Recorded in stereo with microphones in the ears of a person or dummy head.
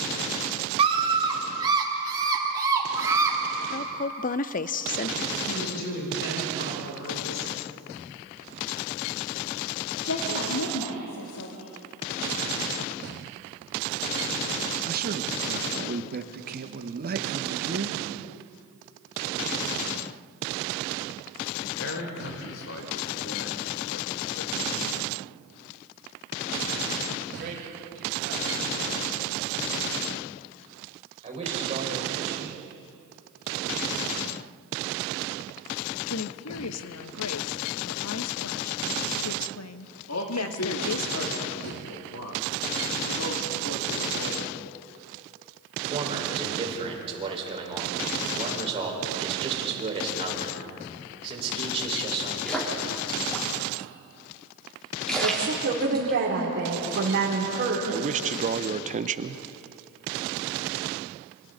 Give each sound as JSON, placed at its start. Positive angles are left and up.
{"t": 0.8, "sound": "a scream", "side_deg": -35, "distance_m": 2.0}
{"t": 3.7, "sound": "a woman speaking", "side_deg": 40, "distance_m": 0.5}
{"t": 5.5, "sound": "a woman speaking", "side_deg": 65, "distance_m": 9.5}
{"t": 10.0, "sound": "a woman speaking", "side_deg": 75, "distance_m": 3.0}
{"t": 14.9, "sound": "a man speaking", "side_deg": -45, "distance_m": 1.4}
{"t": 21.6, "sound": "a man speaking", "side_deg": 70, "distance_m": 4.0}
{"t": 27.4, "sound": "a man speaking", "side_deg": -55, "distance_m": 7.0}
{"t": 31.2, "sound": "a man speaking", "side_deg": -30, "distance_m": 5.0}
{"t": 36.1, "sound": "a woman speaking", "side_deg": 80, "distance_m": 1.2}
{"t": 40.1, "sound": "a man speaking", "side_deg": 80, "distance_m": 2.5}
{"t": 45.9, "sound": "a man speaking", "side_deg": -35, "distance_m": 5.0}
{"t": 52.5, "sound": "a splash", "side_deg": 5, "distance_m": 3.5}
{"t": 55.2, "sound": "a woman speaking", "side_deg": -55, "distance_m": 3.0}
{"t": 57.9, "sound": "a man speaking", "side_deg": -35, "distance_m": 0.6}